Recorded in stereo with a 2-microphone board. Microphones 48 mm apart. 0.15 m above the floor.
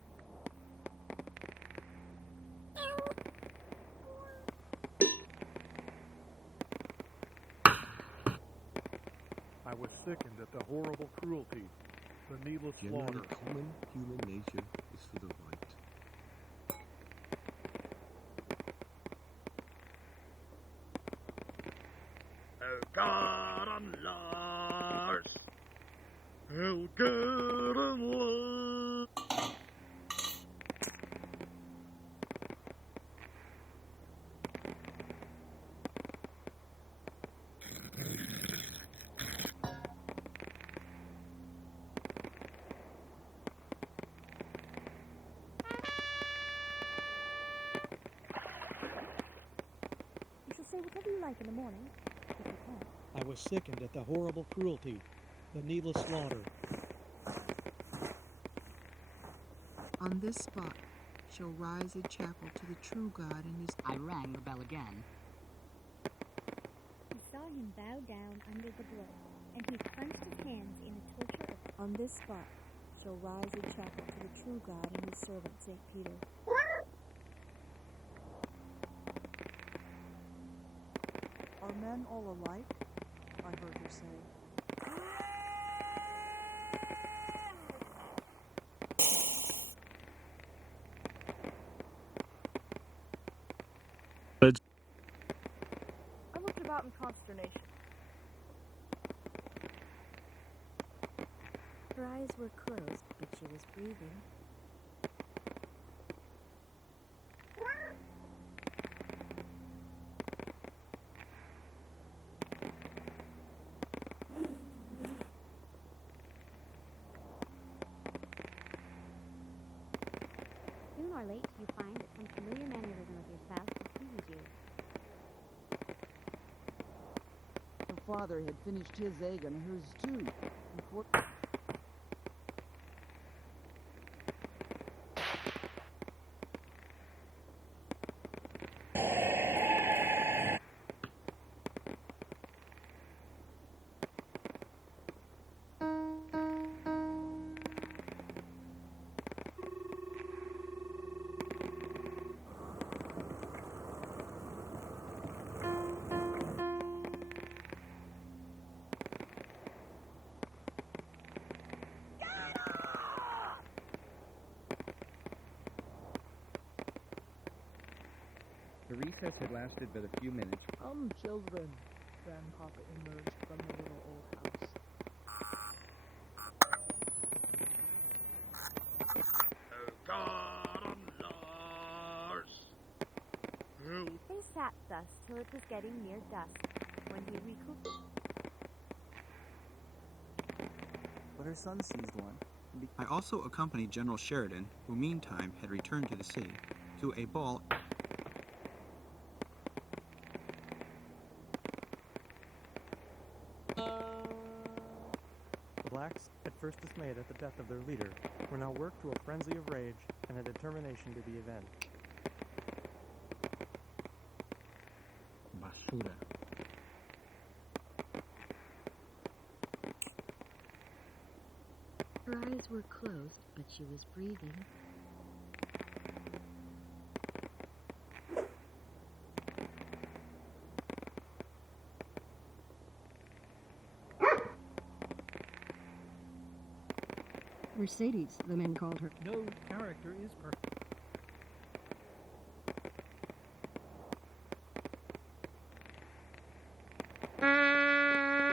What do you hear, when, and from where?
2.8 s a cat meowing: 30° right (ahead or behind); by 4.5 s 75° right (ahead or behind)
5.0 s a cowbell: 35° left (ahead or behind)
7.7 s a door slam: 30° right (ahead or behind)
9.7 s a man speaking: 45° right (ahead or behind)
12.8 s a man speaking: 15° right (ahead or behind)
16.7 s a clink: 25° right (ahead or behind)
22.6 s singing: 45° left (ahead or behind)
29.2 s dishes clattering: 15° right (ahead or behind)
30.8 s a dropped coin: 70° right (ahead or behind)
37.6 s tearing paper: 30° right (ahead or behind)
39.6 s a thud: 20° left (ahead or behind)
45.6 s a trumpet: 5° right (ahead or behind)
48.2 s a splash: 40° right (ahead or behind)
50.5 s a woman speaking: 55° right (ahead or behind)
53.1 s a man speaking: centre (ahead or behind)
56.0 s footsteps: 85° right; by 59.9 s 75° right (ahead or behind)
60.0 s a woman speaking: 5° right (ahead or behind)
63.8 s a man speaking: 20° left (ahead or behind)
67.1 s a woman speaking: 40° left (ahead or behind)
71.8 s a woman speaking: 55° right (ahead or behind)
76.5 s a cat meowing: 10° left (ahead or behind)
81.6 s a woman speaking: 15° left (ahead or behind)
84.8 s a blender: 70° right (ahead or behind)
89.0 s frying: 75° right (ahead or behind)
94.4 s hammering: 15° right (ahead or behind)
96.3 s a woman speaking: 40° right (ahead or behind)
102.0 s a woman speaking: 5° left (ahead or behind)
107.6 s a cat meowing: 15° right (ahead or behind)
114.3 s a whoosh: centre (ahead or behind)
121.0 s a woman speaking: 10° right (ahead or behind)
127.9 s a woman speaking: 15° left (ahead or behind)
131.1 s a door slam: 45° right (ahead or behind)
135.2 s a gunshot: 15° right (ahead or behind)
138.9 s a shout: 60° right (ahead or behind)
141.0 s a drawer: 35° left (ahead or behind)
145.8 s a piano: 10° right (ahead or behind)
149.6 s a ringtone: 65° right (ahead or behind)
152.5 s a zipper: 80° right
155.6 s a piano: 70° right (ahead or behind)
162.2 s a shout: 75° right (ahead or behind)
168.9 s a man speaking: 35° left (ahead or behind)
170.8 s a woman speaking: 20° right (ahead or behind)
175.3 s a doorbell: 80° right
176.6 s a camera shutter: 70° right (ahead or behind)
179.7 s singing: 30° left (ahead or behind)
184.3 s a woman speaking: 45° right (ahead or behind)
187.8 s a cowbell: 20° right (ahead or behind)
191.4 s a man speaking: 80° right
193.0 s a man speaking: 10° right (ahead or behind)
197.7 s a door slam: 30° right (ahead or behind)
203.8 s a guitar: centre (ahead or behind)
205.8 s a man speaking: 15° right (ahead or behind)
211.8 s a finger snap: 20° right (ahead or behind)
215.5 s a man speaking: 35° left (ahead or behind)
220.0 s a finger snap: 70° right (ahead or behind)
222.3 s a woman speaking: 25° right (ahead or behind)
228.3 s a whoosh: centre (ahead or behind)
234.2 s a dog barking: centre (ahead or behind)
237.8 s a woman speaking: 20° right (ahead or behind)
239.2 s a man speaking: centre (ahead or behind)
247.4 s a trumpet: 20° right (ahead or behind)